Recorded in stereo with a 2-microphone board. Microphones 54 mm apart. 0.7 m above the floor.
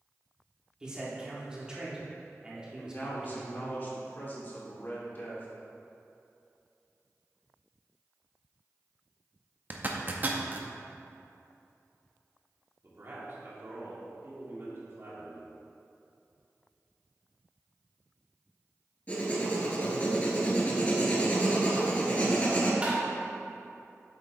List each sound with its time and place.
0.8 s a man speaking: 15° right (ahead or behind), 1.9 m
2.8 s a man speaking: 35° left (ahead or behind), 2 m
9.7 s a zipper: 35° right (ahead or behind), 0.7 m
12.8 s a man speaking: 50° right (ahead or behind), 2 m
19.1 s writing: 25° left (ahead or behind), 1.7 m
22.8 s tapping: 25° right (ahead or behind), 1.8 m